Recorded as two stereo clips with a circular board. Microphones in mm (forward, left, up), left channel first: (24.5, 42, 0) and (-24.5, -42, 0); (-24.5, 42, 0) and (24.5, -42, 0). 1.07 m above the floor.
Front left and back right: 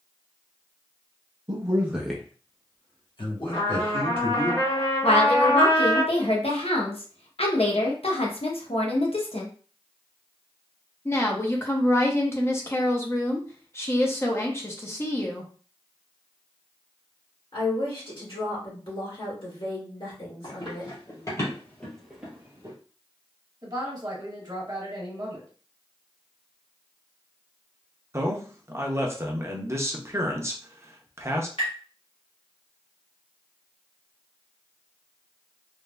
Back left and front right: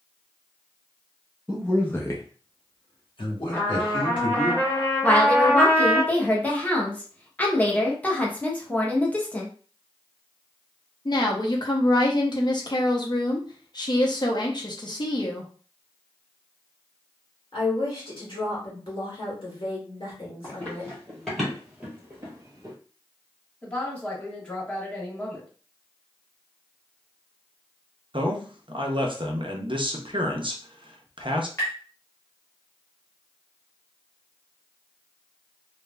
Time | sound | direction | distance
1.5 | a man speaking | 145° right | 0.6 m
3.5 | a trumpet | 50° left | 1.3 m
5.0 | a woman speaking | 45° left | 0.8 m
11.1 | a woman speaking | 110° left | 0.6 m
17.5 | a woman speaking | 85° left | 1.9 m
20.4 | running footsteps | 50° left | 1.9 m
23.6 | a woman speaking | 165° right | 1.2 m
28.1 | a man speaking | 65° right | 0.6 m
31.6 | tapping | 60° left | 1.5 m